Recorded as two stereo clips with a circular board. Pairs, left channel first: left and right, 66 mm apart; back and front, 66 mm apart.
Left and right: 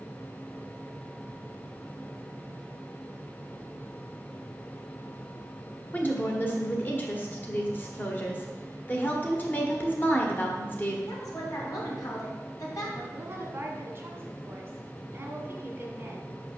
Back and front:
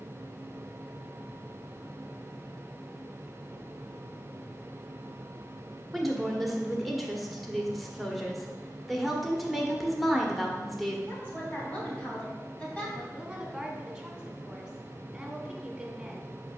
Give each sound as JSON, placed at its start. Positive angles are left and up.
{"t": 5.9, "sound": "a woman speaking", "azimuth_deg": 90, "distance_m": 1.3}
{"t": 11.1, "sound": "a woman speaking", "azimuth_deg": 110, "distance_m": 3.0}
{"t": 13.1, "sound": "a woman speaking", "azimuth_deg": -85, "distance_m": 1.6}